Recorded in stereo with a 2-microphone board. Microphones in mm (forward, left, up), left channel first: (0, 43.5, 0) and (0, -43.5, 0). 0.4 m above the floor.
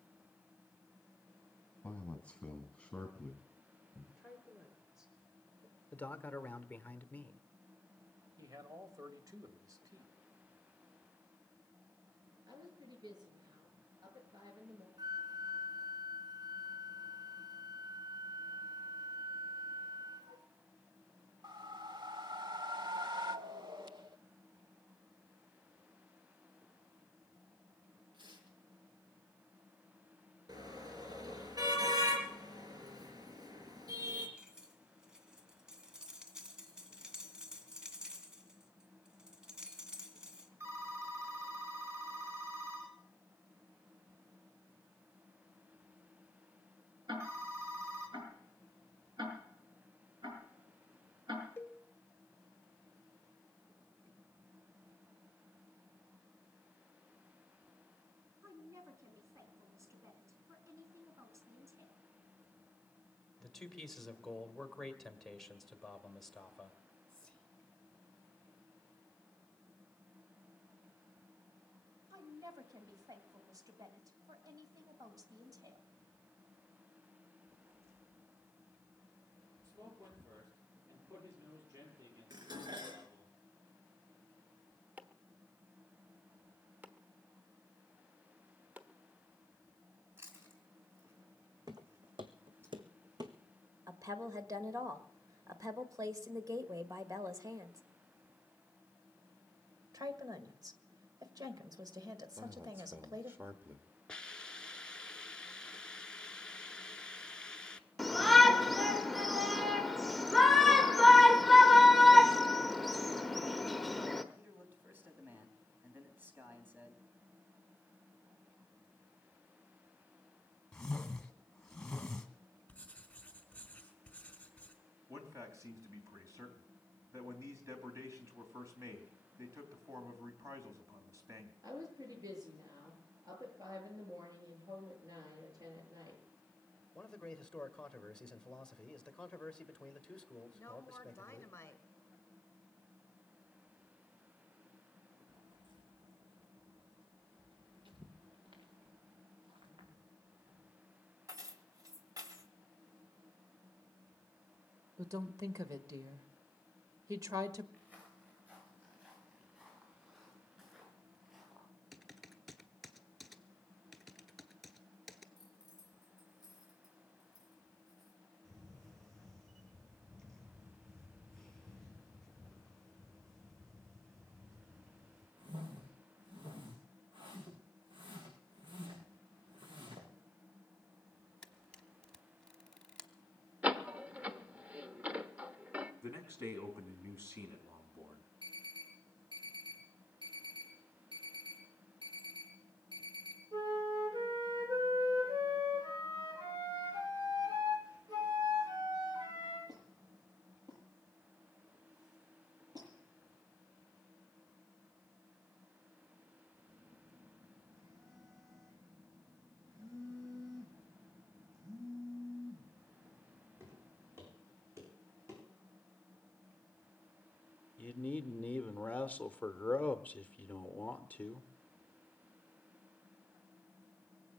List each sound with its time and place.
1.8 s a man speaking: 15° left (ahead or behind), 2 m
4.2 s a woman speaking: 10° right (ahead or behind), 3.5 m
5.9 s a man speaking: 20° left (ahead or behind), 0.9 m
8.4 s a man speaking: 45° right (ahead or behind), 1.8 m
12.5 s a woman speaking: 55° right (ahead or behind), 7 m
15.0 s a flute: 55° right (ahead or behind), 2 m
21.4 s a whoosh: 60° right (ahead or behind), 0.5 m
28.1 s tearing paper: 65° right (ahead or behind), 6.5 m
30.5 s a car horn: 55° right (ahead or behind), 3.5 m
34.4 s cutlery clinking: 10° right (ahead or behind), 2 m
40.6 s a phone ringing: 35° right (ahead or behind), 3.5 m
47.1 s ticking: 55° right (ahead or behind), 6.5 m
51.6 s a cowbell: 25° left (ahead or behind), 2 m
58.4 s a woman speaking: 35° right (ahead or behind), 4 m
63.4 s a man speaking: 5° left (ahead or behind), 1.9 m
67.1 s whispering: 10° left (ahead or behind), 1.8 m
72.1 s a woman speaking: 50° right (ahead or behind), 2.5 m
77.5 s footsteps: 35° right (ahead or behind), 1.1 m
79.6 s a man speaking: 35° right (ahead or behind), 8.5 m
82.3 s dishes clattering: 55° right (ahead or behind), 4 m
85.0 s chopping: 20° right (ahead or behind), 1.0 m
90.2 s chewing: 30° right (ahead or behind), 5.5 m
91.7 s footsteps: 50° right (ahead or behind), 1.7 m
93.9 s a woman speaking: 45° right (ahead or behind), 1.5 m
99.9 s a woman speaking: 50° right (ahead or behind), 1.7 m
102.4 s a man speaking: 25° right (ahead or behind), 1.6 m
104.1 s a hiss: 10° left (ahead or behind), 0.8 m
108.0 s a shout: centre (ahead or behind), 0.9 m
114.4 s a man speaking: 25° right (ahead or behind), 3 m
120.7 s a whoosh: 10° left (ahead or behind), 1.7 m
122.7 s writing: 10° left (ahead or behind), 4 m
125.1 s a man speaking: 35° right (ahead or behind), 3.5 m
131.6 s a woman speaking: 50° right (ahead or behind), 7.5 m
136.9 s a man speaking: 15° left (ahead or behind), 1.5 m
140.5 s a woman speaking: 30° left (ahead or behind), 1.5 m
145.3 s footsteps: 65° right (ahead or behind), 1.3 m; by 150.7 s 85° right, 4.5 m
151.3 s keys jangling: 45° right (ahead or behind), 1.4 m
155.0 s a woman speaking: 40° right (ahead or behind), 1.1 m
157.7 s footsteps: 20° right (ahead or behind), 9 m; by 161.7 s 5° right (ahead or behind), 10 m
161.9 s typing on a keyboard: centre (ahead or behind), 1.0 m
165.4 s keys jangling: 50° right (ahead or behind), 7 m
168.4 s a camera shutter: 5° left (ahead or behind), 2.5 m
175.4 s a whoosh: 70° right (ahead or behind), 7 m
181.4 s a camera shutter: 10° left (ahead or behind), 1.0 m
183.6 s a door slam: 15° right (ahead or behind), 0.9 m
186.0 s a man speaking: 30° right (ahead or behind), 3.5 m
188.4 s an alarm: 80° right, 7 m
193.5 s a flute: 55° right (ahead or behind), 9.5 m
199.7 s a squeak: 50° right (ahead or behind), 8 m
206.7 s a phone buzzing: 45° right (ahead or behind), 2.5 m
213.6 s footsteps: 35° right (ahead or behind), 8.5 m
217.8 s a man speaking: 20° left (ahead or behind), 0.9 m